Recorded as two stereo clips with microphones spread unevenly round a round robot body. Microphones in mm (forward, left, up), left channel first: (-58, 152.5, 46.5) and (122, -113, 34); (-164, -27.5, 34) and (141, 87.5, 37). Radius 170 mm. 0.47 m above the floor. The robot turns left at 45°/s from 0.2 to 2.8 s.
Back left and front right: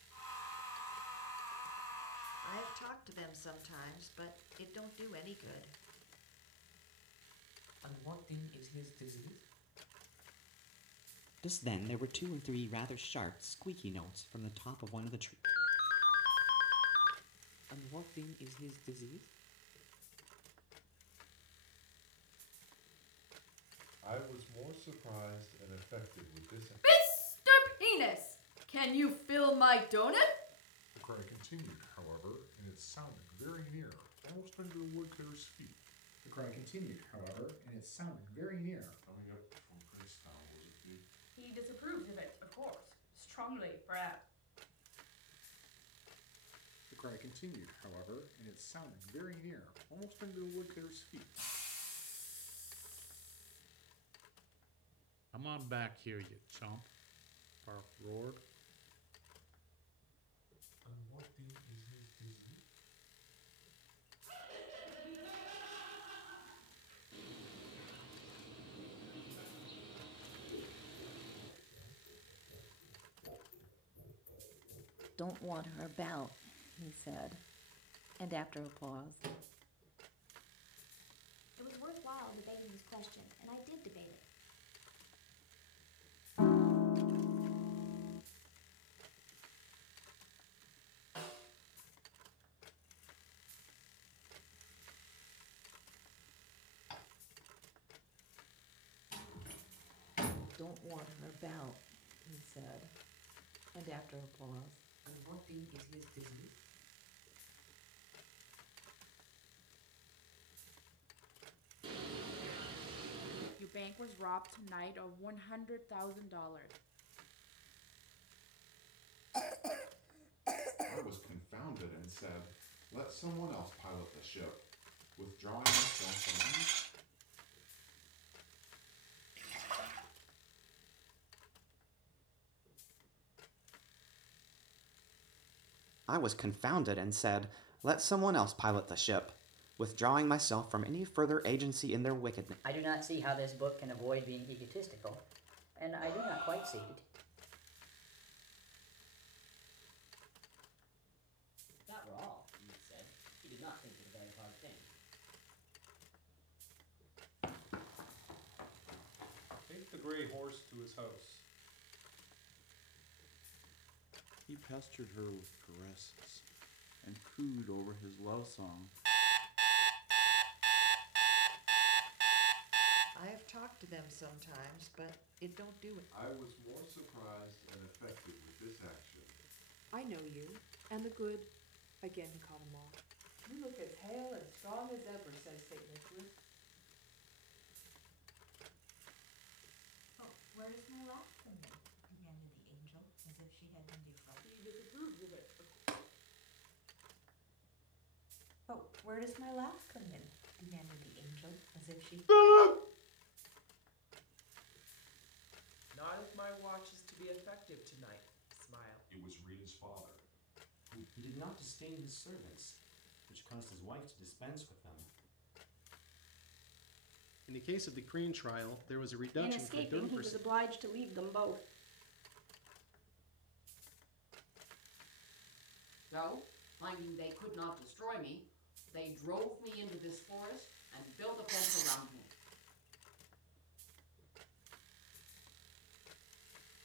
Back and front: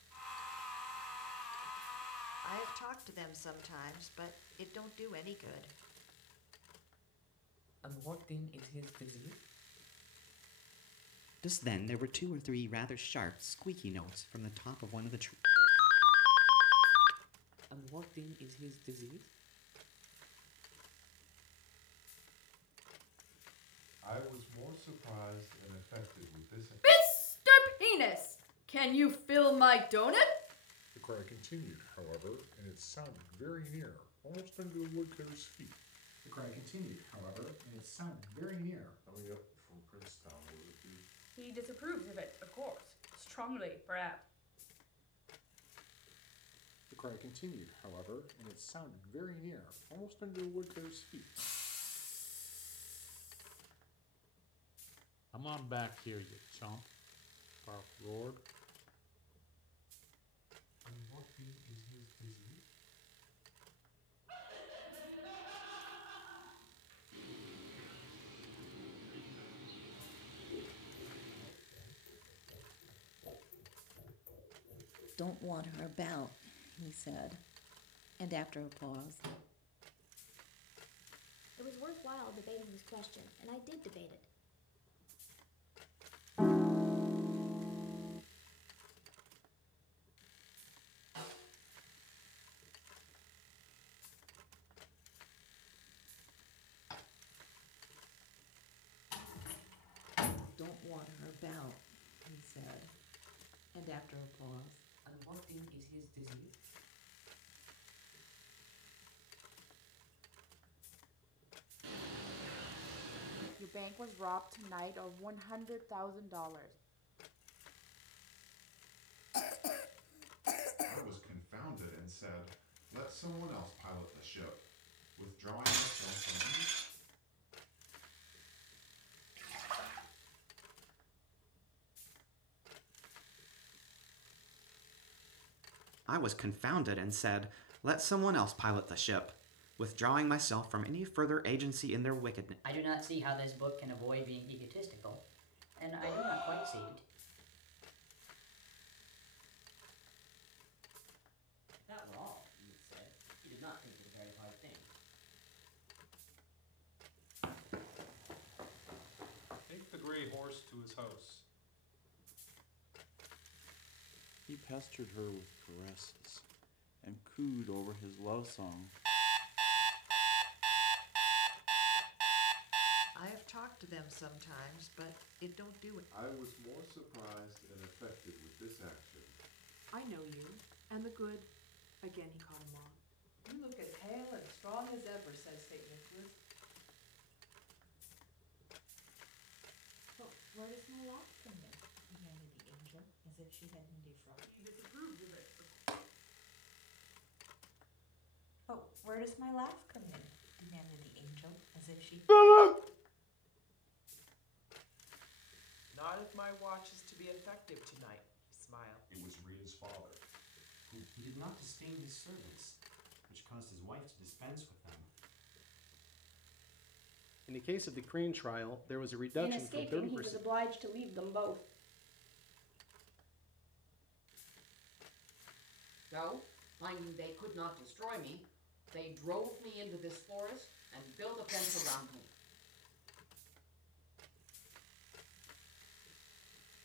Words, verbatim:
I have talked to them sometimes, but it don't do any good. And what then is his disease? Just then, there were two or three rather sharp, squeaky notes from the top of one of the trees. And what then is his disease? I was more surprised and affected with this. Mister Penis! Can you fill my donut? The cry continued, however, and it sounded very near, almost under the woodcutter's feet. The cry continued, however, and it sounded very near. Oh, yep, from Princeton, was it you? He disapproves of it, of course. Strongly, perhaps. The cry continued, however, and it sounded very near, almost under the woodcutter's feet. Come on back here, you chump, Bark roared. And what then is his disease? Don't want her about, he said, and after a pause. It was worthwhile debating this question, and I did debate it. Don't want her about, he said, and after a pause. And what then is his disease? Your bank was robbed tonight of one hundred thousand dollars. I was confounded and said, let someone else pilot the ship, withdrawing myself from me. I was confounded and said, let someone else pilot the ship, withdrawing myself from any further agency in their wickedness. I do not see how this book can avoid being egotistical, and I do not quite see it. Not at all, he said. He did not think it was a very hard thing. Take the gray horse to his house. He pestered her with caresses and cooed over his love song. I have talked to them sometimes, but it don't do it. I was more surprised and affected with this action. I know you, and the good. Again he caught him off. You look as hale and strong as ever, says Saint Nicholas. Oh, where's Malak from then? Demanded the angel, as if she had been defrauded. He disapproves of it. Oh, where does my laugh come in? Demanded the angel, as if she... Not if my watch is to be effective tonight. Smile. It was Rita's father. He, he did not disdain his servants, which caused his wife to dispense with them. In the case of the Crane trial, there was a reduction in escaping, from thirty percent. He was obliged to leave them both. So, finding they could not destroy me, they drove me into this forest and built a fence around me.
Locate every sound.
2.4 s a woman speaking: 175° right, 1.4 m; by 5.8 s 170° left, 1.4 m
7.8 s a man speaking: 115° left, 2.5 m
11.4 s a man speaking: straight behind, 0.8 m
15.4 s a ringtone: 170° right, 0.5 m
17.7 s a man speaking: 70° left, 1.0 m
24.0 s a man speaking: 10° left, 3 m
26.8 s a shout: 160° left, 1.5 m
30.9 s a man speaking: 140° left, 1.6 m
36.2 s a man speaking: 70° left, 4.5 m
39.1 s a man speaking: 100° left, 6 m
41.4 s a woman speaking: 110° left, 3 m
46.9 s a man speaking: 140° left, 1.3 m
51.4 s a hiss: 125° left, 6.5 m
55.3 s a man speaking: 90° right, 0.9 m
60.8 s a man speaking: straight behind, 4.5 m
64.3 s laughter: 15° left, 6 m
67.1 s a bird: 45° left, 6.5 m
70.5 s scissors: 175° left, 3.5 m
75.2 s a woman speaking: 150° right, 0.7 m
79.2 s a microwave: 5° left, 1.7 m
81.6 s a woman speaking: 155° left, 1.5 m
86.4 s a piano: 110° left, 0.7 m
91.2 s a snare drum: 40° left, 7 m
96.9 s tapping: 120° left, 2.5 m
99.1 s a door slam: 170° right, 3.5 m
100.6 s a woman speaking: 145° right, 1.3 m
105.0 s a man speaking: straight ahead, 5.5 m
111.8 s a bird: 20° left, 5 m
113.6 s a woman speaking: 95° left, 1.1 m
119.3 s a cough: 145° right, 1.0 m
120.9 s a man speaking: 50° left, 8 m
125.7 s breaking glass: 35° right, 2 m
129.4 s a splash: 10° left, 1.2 m
136.1 s a man speaking: 10° left, 0.9 m
142.6 s a man speaking: 25° left, 2.5 m
146.0 s a gasp: 115° left, 5 m
151.8 s a man speaking: 50° left, 7 m
157.4 s footsteps: 65° left, 0.7 m; by 159.6 s 105° left, 2.5 m
159.7 s a man speaking: 135° right, 2.5 m
164.5 s a man speaking: 155° left, 0.8 m
169.1 s an alarm clock: straight ahead, 2.0 m
173.2 s a woman speaking: 115° right, 1.5 m
176.1 s a man speaking: 100° left, 6 m
179.9 s a woman speaking: 5° right, 1.3 m
183.5 s a woman speaking: 140° right, 2.5 m
190.2 s a woman speaking: 90° left, 5 m
194.4 s a woman speaking: 55° left, 2 m
195.9 s tapping: 10° left, 1.8 m
198.7 s a woman speaking: 145° right, 3 m
202.3 s a shout: 120° left, 1.4 m
205.9 s a woman speaking: straight behind, 2.5 m
209.1 s a man speaking: 100° left, 5 m
211.2 s a man speaking: 50° left, 4 m
217.5 s a man speaking: 120° left, 1.0 m
219.4 s a woman speaking: 30° right, 1.4 m
226.1 s a woman speaking: 80° left, 6 m
231.5 s writing: 90° right, 0.9 m